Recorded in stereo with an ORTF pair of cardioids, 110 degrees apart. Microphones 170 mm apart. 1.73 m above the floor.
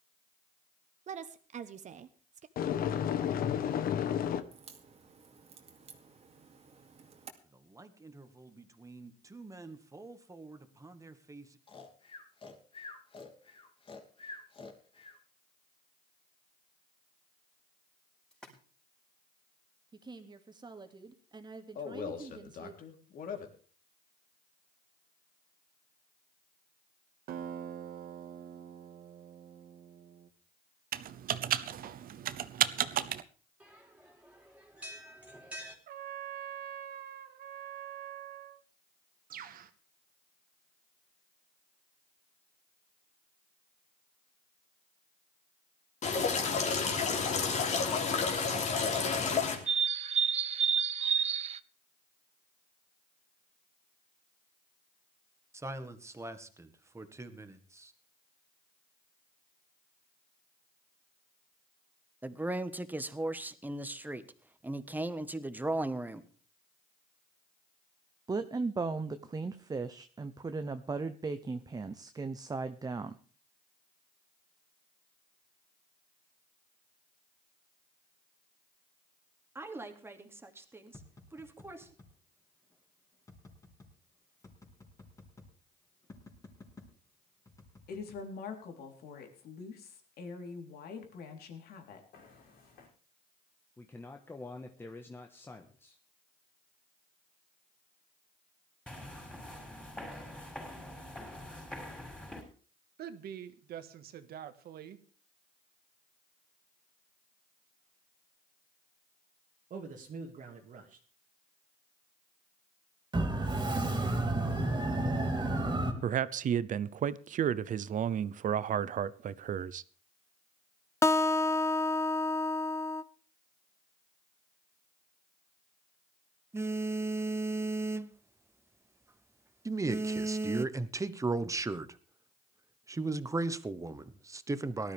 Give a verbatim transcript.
Let us, as you say, skip. The like interval between two men fall forward upon their faces. You came here for solitude, and I've been oh, trying well, to convince you... Oh, well, said the doctor. What of it? Silence lasted for two minutes. The groom took his horse in the street, and he came into the drawing room. Split and bone the cleaned fish and put in a buttered baking pan, skinned side down. I like writing such things, but of course... It is remarkable for its loose, airy, wide-branching habit. We cannot go on if there is not silence. Could be, Destin said doubtfully. Over the smooth ground it rushed. Perhaps he had been quite cured of his longing for a hard heart like hers. Give me a kiss, dear, and take your old shirt. She was a graceful woman, stiffened by an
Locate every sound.
1.1 s a woman speaking: 45° right, 1.0 m
2.6 s boiling: 60° left, 1.3 m
4.5 s a crack: 40° right, 2.5 m
7.4 s a man speaking: 20° right, 1.9 m
11.7 s snoring: 30° left, 3 m
18.3 s a splash: 5° left, 4.5 m
19.9 s a woman speaking: 25° right, 2.5 m
21.8 s a man speaking: 55° left, 3.5 m
27.3 s a guitar: 65° right, 1.8 m
30.9 s typing on a keyboard: 60° right, 0.9 m
33.6 s a bell: 10° right, 4 m
35.9 s a trumpet: 65° right, 1.2 m
39.3 s a bird: 60° right, 1.4 m
46.0 s dripping: 45° left, 3.5 m
49.7 s a bird: 40° right, 0.6 m
55.5 s a man speaking: 15° right, 1.9 m
62.2 s a man speaking: 10° right, 1.4 m
68.3 s a woman speaking: 20° right, 0.8 m
79.5 s a woman speaking: 15° right, 2.5 m
80.9 s tapping: 20° left, 4.5 m
87.9 s a woman speaking: 70° left, 4 m
92.1 s footsteps: 70° left, 6 m
93.8 s a man speaking: 15° left, 1.5 m
98.9 s footsteps: 5° left, 5.5 m
103.0 s a woman speaking: 70° right, 1.7 m
109.7 s a man speaking: 50° right, 2 m
113.1 s a siren: 25° right, 3.5 m
116.0 s a man speaking: 50° right, 0.8 m
121.0 s a guitar: 15° left, 0.7 m
126.5 s a phone buzzing: 15° right, 0.6 m
129.7 s a man speaking: 20° right, 1.1 m